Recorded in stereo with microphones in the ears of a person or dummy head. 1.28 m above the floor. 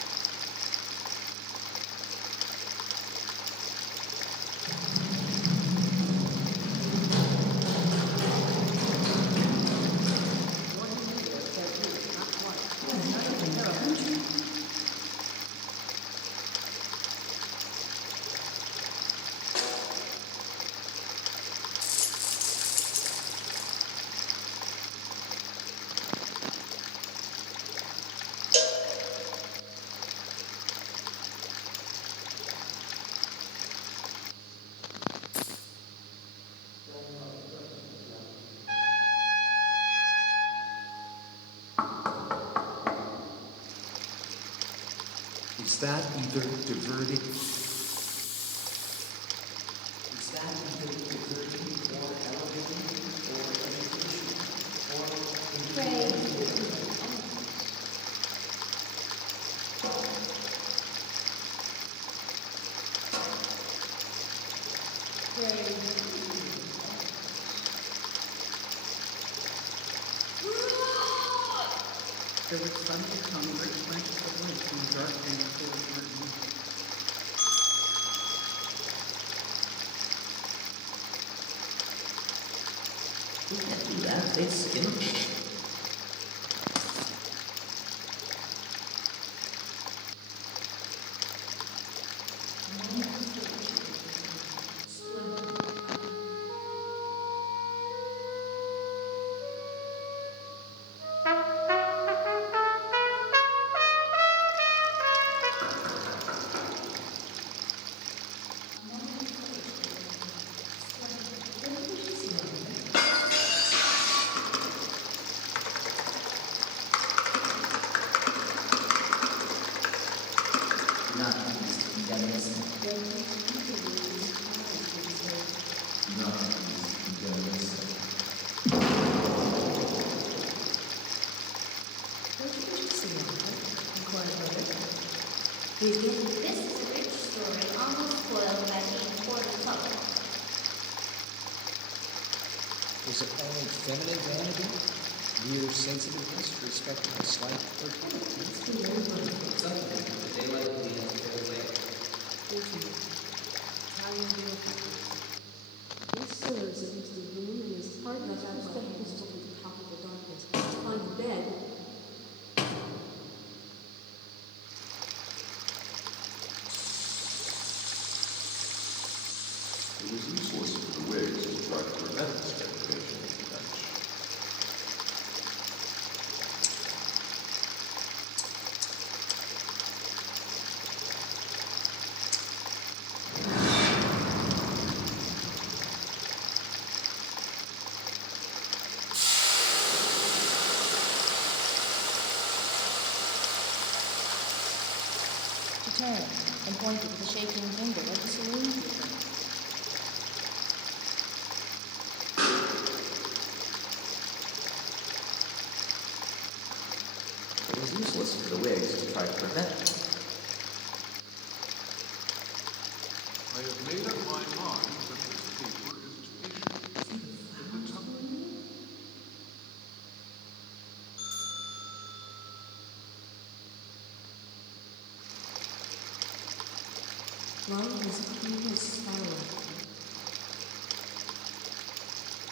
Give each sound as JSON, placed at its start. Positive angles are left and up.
{"t": 4.7, "sound": "running footsteps", "side_deg": -65, "distance_m": 3.0}
{"t": 10.7, "sound": "a man speaking", "side_deg": -75, "distance_m": 0.7}
{"t": 12.8, "sound": "a woman speaking", "side_deg": 55, "distance_m": 1.6}
{"t": 19.6, "sound": "a snare drum", "side_deg": 70, "distance_m": 2.0}
{"t": 21.8, "sound": "a rattle", "side_deg": 45, "distance_m": 0.6}
{"t": 28.5, "sound": "a cowbell", "side_deg": -35, "distance_m": 0.8}
{"t": 35.3, "sound": "keys jangling", "side_deg": 25, "distance_m": 1.4}
{"t": 36.9, "sound": "a woman speaking", "side_deg": -35, "distance_m": 3.0}
{"t": 38.7, "sound": "a trumpet", "side_deg": -50, "distance_m": 2.5}
{"t": 41.8, "sound": "knocking", "side_deg": -5, "distance_m": 0.8}
{"t": 45.6, "sound": "a woman speaking", "side_deg": -10, "distance_m": 0.6}
{"t": 47.3, "sound": "a hiss", "side_deg": 35, "distance_m": 0.7}
{"t": 50.1, "sound": "a woman speaking", "side_deg": -50, "distance_m": 2.0}
{"t": 55.8, "sound": "a man speaking", "side_deg": 0, "distance_m": 1.1}
{"t": 59.8, "sound": "a cupboard door", "side_deg": -55, "distance_m": 1.5}
{"t": 65.4, "sound": "a man speaking", "side_deg": 45, "distance_m": 1.4}
{"t": 70.4, "sound": "a shout", "side_deg": 30, "distance_m": 1.0}
{"t": 72.5, "sound": "a man speaking", "side_deg": -50, "distance_m": 0.8}
{"t": 77.4, "sound": "a bell", "side_deg": 5, "distance_m": 0.8}
{"t": 83.5, "sound": "a man speaking", "side_deg": -35, "distance_m": 1.2}
{"t": 85.0, "sound": "a buzzer", "side_deg": 0, "distance_m": 0.8}
{"t": 86.8, "sound": "writing", "side_deg": 25, "distance_m": 0.5}
{"t": 92.6, "sound": "a woman speaking", "side_deg": -65, "distance_m": 3.0}
{"t": 95.0, "sound": "a flute", "side_deg": -40, "distance_m": 2.0}
{"t": 101.2, "sound": "a trumpet", "side_deg": -15, "distance_m": 0.6}
{"t": 105.6, "sound": "knocking", "side_deg": -85, "distance_m": 2.5}
{"t": 108.8, "sound": "a woman speaking", "side_deg": 50, "distance_m": 3.5}
{"t": 111.6, "sound": "a woman speaking", "side_deg": -15, "distance_m": 4.0}
{"t": 112.9, "sound": "breaking glass", "side_deg": 50, "distance_m": 1.2}
{"t": 114.4, "sound": "typing on a keyboard", "side_deg": 65, "distance_m": 1.0}
{"t": 121.1, "sound": "a man speaking", "side_deg": 10, "distance_m": 2.5}
{"t": 122.8, "sound": "a woman speaking", "side_deg": -55, "distance_m": 1.9}
{"t": 126.0, "sound": "a man speaking", "side_deg": 20, "distance_m": 4.0}
{"t": 128.7, "sound": "an explosion", "side_deg": 5, "distance_m": 1.0}
{"t": 132.4, "sound": "a woman speaking", "side_deg": 85, "distance_m": 1.3}
{"t": 136.4, "sound": "a woman speaking", "side_deg": -45, "distance_m": 1.6}
{"t": 143.0, "sound": "a man speaking", "side_deg": -30, "distance_m": 0.7}
{"t": 148.0, "sound": "a woman speaking", "side_deg": -80, "distance_m": 1.1}
{"t": 149.6, "sound": "a man speaking", "side_deg": 80, "distance_m": 3.0}
{"t": 152.5, "sound": "a woman speaking", "side_deg": -45, "distance_m": 0.6}
{"t": 156.1, "sound": "a woman speaking", "side_deg": -20, "distance_m": 0.6}
{"t": 158.2, "sound": "a woman speaking", "side_deg": -30, "distance_m": 1.0}
{"t": 160.5, "sound": "a door slam", "side_deg": 40, "distance_m": 0.9}
{"t": 166.7, "sound": "frying", "side_deg": 65, "distance_m": 3.5}
{"t": 170.0, "sound": "a man speaking", "side_deg": 30, "distance_m": 1.5}
{"t": 176.6, "sound": "scissors", "side_deg": 55, "distance_m": 1.0}
{"t": 183.2, "sound": "a whoosh", "side_deg": -65, "distance_m": 4.0}
{"t": 189.1, "sound": "frying", "side_deg": -25, "distance_m": 0.9}
{"t": 195.8, "sound": "a woman speaking", "side_deg": -25, "distance_m": 0.6}
{"t": 202.4, "sound": "a pop", "side_deg": -85, "distance_m": 2.0}
{"t": 207.7, "sound": "a man speaking", "side_deg": 20, "distance_m": 1.0}
{"t": 209.9, "sound": "cutlery clinking", "side_deg": 20, "distance_m": 0.6}
{"t": 213.5, "sound": "a man speaking", "side_deg": 5, "distance_m": 1.0}
{"t": 217.0, "sound": "a woman speaking", "side_deg": -80, "distance_m": 1.0}
{"t": 221.2, "sound": "a bell", "side_deg": 40, "distance_m": 2.0}
{"t": 227.7, "sound": "a woman speaking", "side_deg": 75, "distance_m": 0.8}